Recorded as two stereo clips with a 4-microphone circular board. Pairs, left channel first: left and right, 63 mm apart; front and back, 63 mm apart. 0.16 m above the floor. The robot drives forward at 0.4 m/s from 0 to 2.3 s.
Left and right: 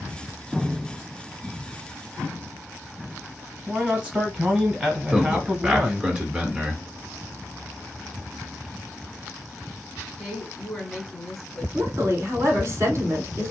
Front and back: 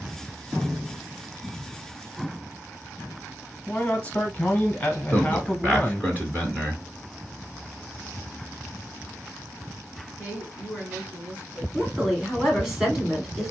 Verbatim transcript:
Why not start counting at the half of back one? Back grunted Ventnor. They, you are making this. Luckily, however, sentiment is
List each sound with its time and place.
3.7 s a man speaking: 40° right, 1.0 m
5.1 s a man speaking: 155° right, 1.3 m
10.2 s a woman speaking: 170° left, 1.0 m
11.7 s a woman speaking: 110° right, 1.4 m